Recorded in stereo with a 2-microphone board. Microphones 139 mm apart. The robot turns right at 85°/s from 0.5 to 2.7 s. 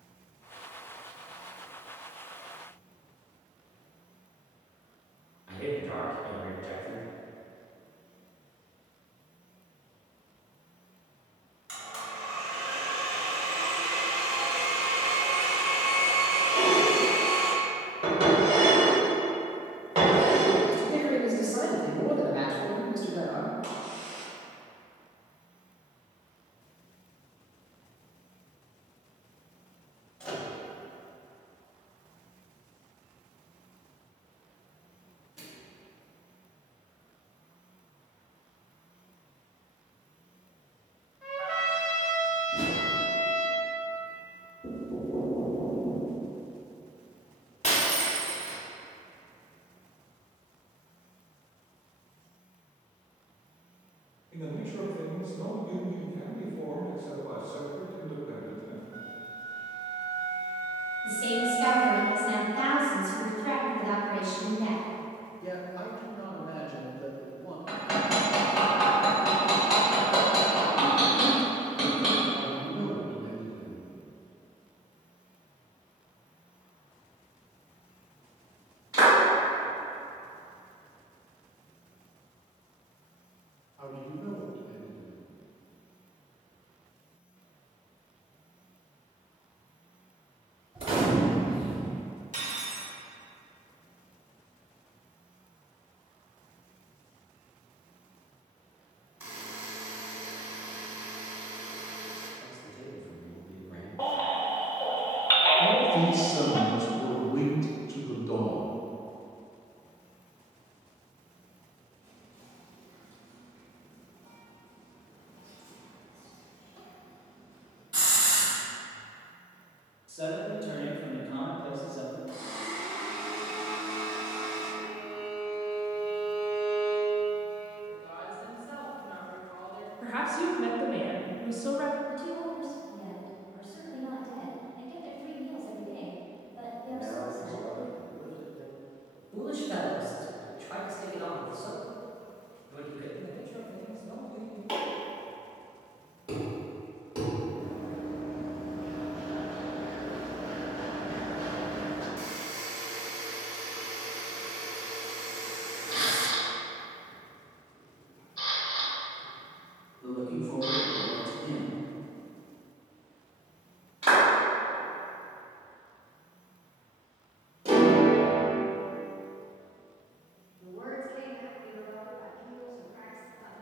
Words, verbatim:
I hate the dark and I rejected. Pickering is decidedly more than a match for you, Mister Bernard. In the nature of things, no union can be formed except by separate, independent entities. The same discovery has now thousands who are threatened with Operation Net. Yet I do not imagine that one... How do you know what they do? All these summons were linked to the dawn. Suddenly turning from the commonplaces of the gods themselves cannot recall their... Perhaps you've met the man who so rep... The two owners, Ned, are certainly not dead and get their free meals every day, but they are so sad. Foolish fellows tried to stick it on with the soap. When you get in the picture of things, no one looking forward to him.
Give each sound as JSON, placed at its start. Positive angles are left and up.
{"t": 5.5, "sound": "a man speaking", "side_deg": -15, "distance_m": 1.2}
{"t": 11.7, "sound": "a blender", "side_deg": -10, "distance_m": 1.5}
{"t": 16.5, "sound": "dishes clattering", "side_deg": -50, "distance_m": 1.4}
{"t": 20.7, "sound": "a man speaking", "side_deg": -30, "distance_m": 0.8}
{"t": 23.6, "sound": "a crack", "side_deg": -65, "distance_m": 1.0}
{"t": 30.2, "sound": "a microwave", "side_deg": 5, "distance_m": 0.6}
{"t": 35.4, "sound": "a microwave", "side_deg": -5, "distance_m": 0.8}
{"t": 41.2, "sound": "a trumpet", "side_deg": -5, "distance_m": 0.8}
{"t": 42.5, "sound": "a whoosh", "side_deg": -50, "distance_m": 1.5}
{"t": 44.6, "sound": "knocking", "side_deg": 50, "distance_m": 1.0}
{"t": 47.6, "sound": "breaking glass", "side_deg": 55, "distance_m": 0.7}
{"t": 54.3, "sound": "a man speaking", "side_deg": -15, "distance_m": 1.7}
{"t": 58.9, "sound": "a flute", "side_deg": -15, "distance_m": 1.4}
{"t": 61.0, "sound": "a woman speaking", "side_deg": -45, "distance_m": 1.6}
{"t": 65.4, "sound": "a man speaking", "side_deg": 25, "distance_m": 0.7}
{"t": 67.7, "sound": "hammering", "side_deg": -5, "distance_m": 1.5}
{"t": 72.3, "sound": "a man speaking", "side_deg": -40, "distance_m": 1.9}
{"t": 78.9, "sound": "a clap", "side_deg": -25, "distance_m": 1.9}
{"t": 83.8, "sound": "a man speaking", "side_deg": -35, "distance_m": 2.0}
{"t": 90.8, "sound": "a gunshot", "side_deg": -40, "distance_m": 0.7}
{"t": 92.3, "sound": "cutlery clinking", "side_deg": -65, "distance_m": 0.8}
{"t": 99.2, "sound": "a buzzer", "side_deg": -20, "distance_m": 0.8}
{"t": 102.4, "sound": "a man speaking", "side_deg": 5, "distance_m": 0.9}
{"t": 104.0, "sound": "a baby crying", "side_deg": 20, "distance_m": 0.5}
{"t": 105.6, "sound": "a man speaking", "side_deg": 20, "distance_m": 0.6}
{"t": 112.0, "sound": "whispering", "side_deg": -20, "distance_m": 1.2}
{"t": 117.9, "sound": "a hiss", "side_deg": -30, "distance_m": 1.2}
{"t": 120.1, "sound": "a man speaking", "side_deg": -45, "distance_m": 1.0}
{"t": 122.3, "sound": "a blender", "side_deg": 5, "distance_m": 1.5}
{"t": 124.8, "sound": "a violin", "side_deg": -35, "distance_m": 1.8}
{"t": 127.9, "sound": "a woman speaking", "side_deg": -30, "distance_m": 1.5}
{"t": 130.0, "sound": "a woman speaking", "side_deg": -5, "distance_m": 0.6}
{"t": 132.1, "sound": "a woman speaking", "side_deg": -15, "distance_m": 0.9}
{"t": 136.9, "sound": "a man speaking", "side_deg": -30, "distance_m": 0.8}
{"t": 139.3, "sound": "a man speaking", "side_deg": -20, "distance_m": 1.0}
{"t": 143.2, "sound": "a man speaking", "side_deg": 20, "distance_m": 1.0}
{"t": 144.7, "sound": "chopping", "side_deg": -5, "distance_m": 2.0}
{"t": 146.3, "sound": "a thud", "side_deg": -35, "distance_m": 1.4}
{"t": 147.6, "sound": "running footsteps", "side_deg": 20, "distance_m": 0.5}
{"t": 152.2, "sound": "a buzzer", "side_deg": -10, "distance_m": 1.8}
{"t": 155.9, "sound": "a camera shutter", "side_deg": 30, "distance_m": 1.0}
{"t": 160.0, "sound": "a woman speaking", "side_deg": 10, "distance_m": 1.1}
{"t": 164.0, "sound": "a clap", "side_deg": -45, "distance_m": 1.2}
{"t": 167.7, "sound": "a piano", "side_deg": -45, "distance_m": 1.1}
{"t": 170.6, "sound": "a woman speaking", "side_deg": -45, "distance_m": 1.4}